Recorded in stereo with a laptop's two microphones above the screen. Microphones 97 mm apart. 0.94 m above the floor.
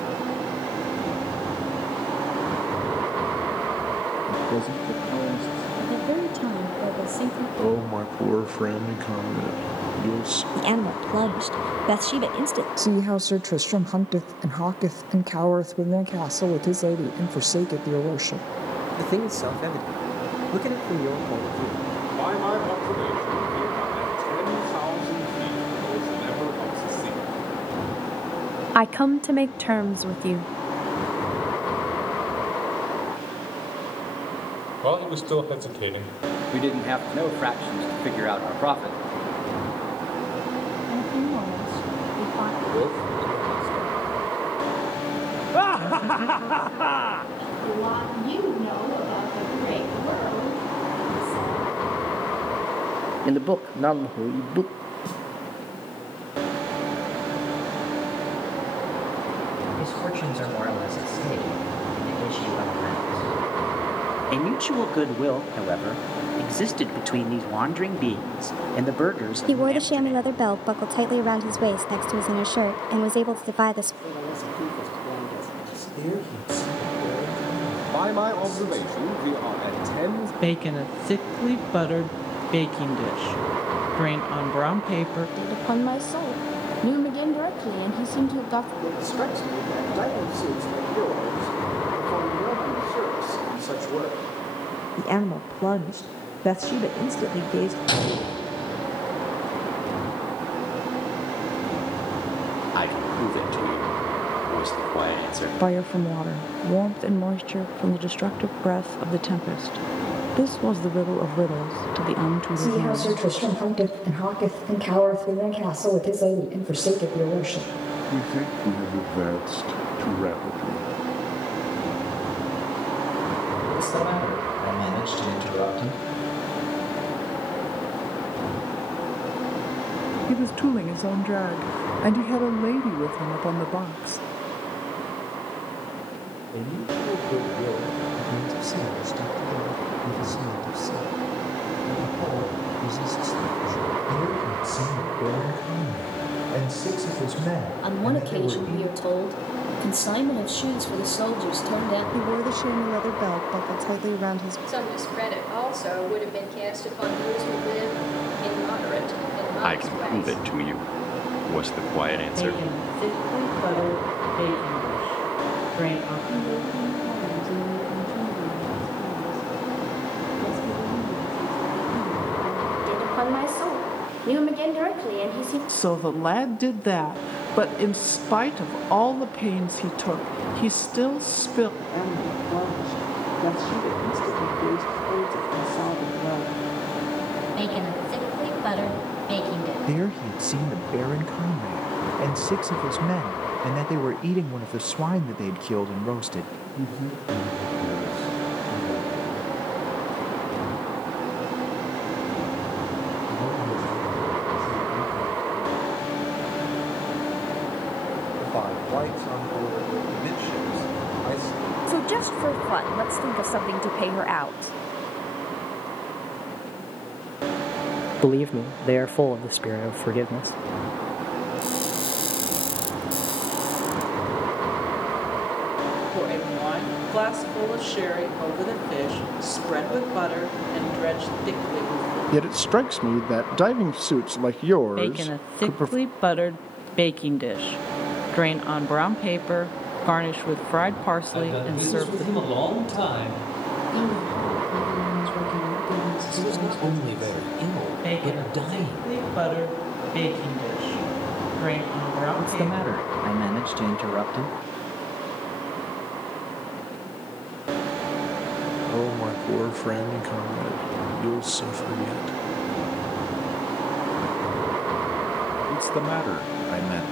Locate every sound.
4.3 s a man speaking: 40° left (ahead or behind), 0.9 m; by 5.7 s 60° left (ahead or behind), 1.8 m
5.8 s a woman speaking: 70° right (ahead or behind), 2 m
7.6 s a man speaking: 10° right (ahead or behind), 1.1 m
10.6 s a woman speaking: 75° right (ahead or behind), 0.8 m
12.8 s a woman speaking: 35° right (ahead or behind), 0.6 m
19.0 s a man speaking: 35° right (ahead or behind), 1.0 m
22.1 s a man speaking: 10° right (ahead or behind), 3.5 m
28.8 s a woman speaking: 20° right (ahead or behind), 0.7 m
34.8 s a man speaking: 75° right (ahead or behind), 3.5 m
36.5 s a man speaking: 15° right (ahead or behind), 1.1 m
40.9 s a woman speaking: 60° right (ahead or behind), 1.1 m
42.6 s a man speaking: 65° right (ahead or behind), 2.5 m
45.5 s laughter: 25° left (ahead or behind), 0.5 m
47.4 s a woman speaking: 80° left, 9 m
53.2 s a man speaking: 15° right (ahead or behind), 1.2 m
55.0 s a snare drum: 60° left (ahead or behind), 2.5 m
59.8 s a man speaking: 10° left (ahead or behind), 7.5 m
64.3 s a man speaking: 10° left (ahead or behind), 1.9 m
69.5 s a woman speaking: 45° right (ahead or behind), 0.6 m
74.0 s a man speaking: 75° left (ahead or behind), 2.5 m
76.0 s a man speaking: 70° left (ahead or behind), 4 m
77.9 s a man speaking: 40° right (ahead or behind), 2.5 m
80.4 s a woman speaking: 5° left (ahead or behind), 0.9 m
85.4 s a woman speaking: 45° left (ahead or behind), 1.6 m
88.8 s a man speaking: 30° left (ahead or behind), 4 m
95.0 s a woman speaking: 25° left (ahead or behind), 1.1 m
97.9 s an explosion: 55° left (ahead or behind), 4 m
102.8 s a man speaking: 45° left (ahead or behind), 2.5 m
105.6 s a woman speaking: 10° left (ahead or behind), 0.6 m
112.6 s a woman speaking: 5° right (ahead or behind), 4.5 m
118.1 s a man speaking: 10° right (ahead or behind), 1.3 m
123.7 s a man speaking: 60° left (ahead or behind), 7 m
130.3 s a woman speaking: 20° left (ahead or behind), 1.2 m
136.5 s a man speaking: 60° left (ahead or behind), 2.5 m
138.2 s a man speaking: 40° right (ahead or behind), 7 m
144.1 s a man speaking: centre (ahead or behind), 4.5 m
147.8 s a woman speaking: 70° left (ahead or behind), 2.5 m
152.1 s a woman speaking: 40° right (ahead or behind), 0.6 m
154.7 s a woman speaking: 5° left (ahead or behind), 4.5 m
159.6 s a man speaking: 10° left (ahead or behind), 0.8 m
162.4 s a woman speaking: 20° left (ahead or behind), 4 m
166.3 s a woman speaking: 40° left (ahead or behind), 2 m
172.9 s a woman speaking: 15° right (ahead or behind), 3.5 m
175.7 s a woman speaking: 15° left (ahead or behind), 1.0 m
181.8 s a woman speaking: 50° left (ahead or behind), 1.7 m
187.6 s a woman speaking: 5° left (ahead or behind), 9.5 m
189.9 s a man speaking: 10° right (ahead or behind), 0.6 m
196.8 s a man speaking: 80° left, 8 m
203.3 s a man speaking: 35° left (ahead or behind), 7 m
208.4 s a man speaking: 20° left (ahead or behind), 4 m
211.9 s a woman speaking: 20° left (ahead or behind), 0.7 m
218.2 s a man speaking: 20° left (ahead or behind), 0.6 m
221.6 s crushing: 65° left (ahead or behind), 2 m
226.1 s a woman speaking: centre (ahead or behind), 3 m
232.3 s a man speaking: 5° right (ahead or behind), 0.7 m
235.0 s a woman speaking: 15° left (ahead or behind), 1.1 m
241.3 s a man speaking: 80° left, 6.5 m
243.9 s a woman speaking: 55° left (ahead or behind), 4 m
246.4 s a man speaking: 70° right (ahead or behind), 2.5 m
248.0 s a woman speaking: 10° left (ahead or behind), 7 m
252.4 s a man speaking: 15° right (ahead or behind), 1.1 m
258.9 s a man speaking: centre (ahead or behind), 0.8 m
265.7 s a man speaking: 15° left (ahead or behind), 1.1 m